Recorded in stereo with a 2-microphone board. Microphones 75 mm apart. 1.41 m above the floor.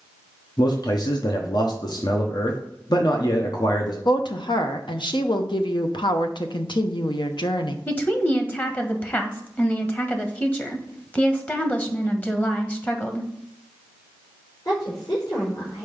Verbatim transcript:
Most places that have lost the smell of earth, but not yet acquired the. Go to her, and she will give you power to continue your journey. Between the attack of the past and the attack of the future, the establishment of July struggled. Such a sister-in-law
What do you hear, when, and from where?
0.6 s a man speaking: 60° left (ahead or behind), 0.9 m
4.0 s a woman speaking: 75° left (ahead or behind), 0.8 m
7.9 s a woman speaking: 25° left (ahead or behind), 1.1 m
14.7 s a woman speaking: 65° left (ahead or behind), 3.5 m